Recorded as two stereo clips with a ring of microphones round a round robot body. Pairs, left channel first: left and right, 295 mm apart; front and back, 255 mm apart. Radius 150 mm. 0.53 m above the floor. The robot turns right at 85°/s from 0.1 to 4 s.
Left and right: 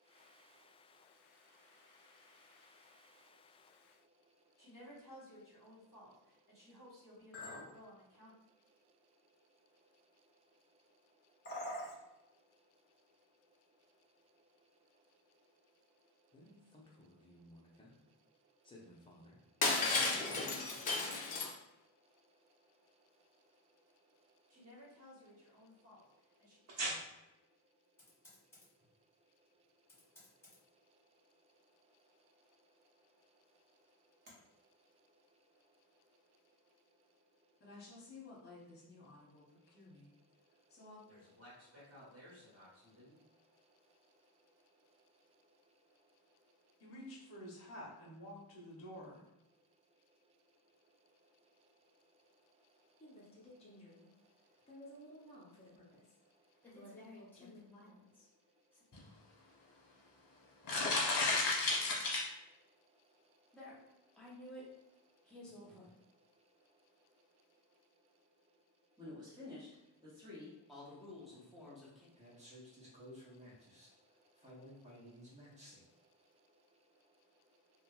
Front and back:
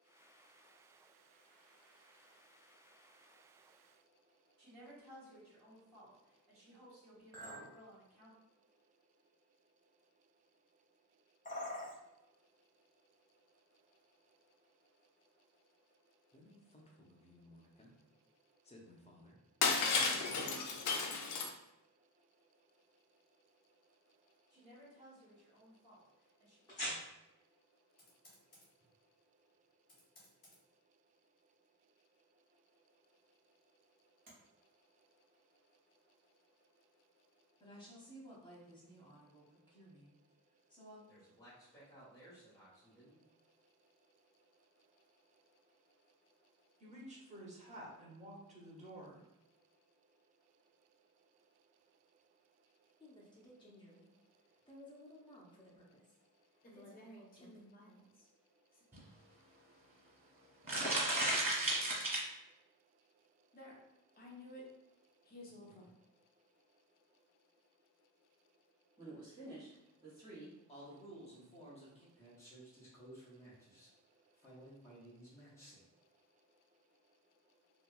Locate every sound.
4.6 s a woman speaking: 165° right, 2.0 m
7.3 s a clink: 130° left, 1.2 m
11.4 s a bird: 50° left, 1.0 m
16.3 s a man speaking: 35° left, 0.6 m
19.6 s breaking glass: 25° left, 0.5 m
24.5 s a woman speaking: 110° right, 1.3 m
26.7 s tearing paper: 75° right, 1.2 m
28.0 s typing on a keyboard: 15° left, 1.5 m
34.3 s tapping: 135° right, 1.0 m
37.6 s a woman speaking: 60° left, 1.0 m
41.1 s a man speaking: 75° right, 1.6 m
46.8 s a woman speaking: 120° left, 1.0 m
53.0 s a woman speaking: 50° left, 0.6 m
56.6 s a woman speaking: 10° left, 1.0 m
58.9 s crumpling: 115° left, 1.1 m
63.5 s a woman speaking: 5° left, 0.8 m
69.0 s a woman speaking: 140° right, 1.0 m
70.7 s a man speaking: straight ahead, 0.9 m
72.2 s a man speaking: 65° right, 1.0 m